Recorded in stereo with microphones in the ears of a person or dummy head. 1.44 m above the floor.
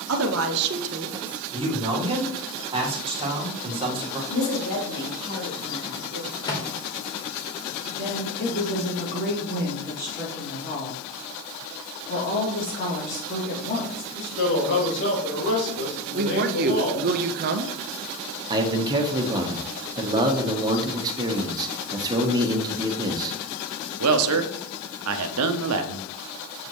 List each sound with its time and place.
0.1 s a woman speaking: 75° right (ahead or behind), 1.0 m; by 1.4 s centre (ahead or behind), 0.9 m
1.5 s a man speaking: 30° right (ahead or behind), 1.6 m
4.3 s a woman speaking: 85° left, 3 m
6.5 s a microwave: 20° left (ahead or behind), 0.8 m
7.9 s a woman speaking: 50° left (ahead or behind), 2.5 m
14.1 s a man speaking: 70° left (ahead or behind), 3 m
16.1 s a man speaking: 50° right (ahead or behind), 0.5 m
18.5 s a man speaking: 20° right (ahead or behind), 1.1 m
24.0 s a man speaking: 80° right, 0.8 m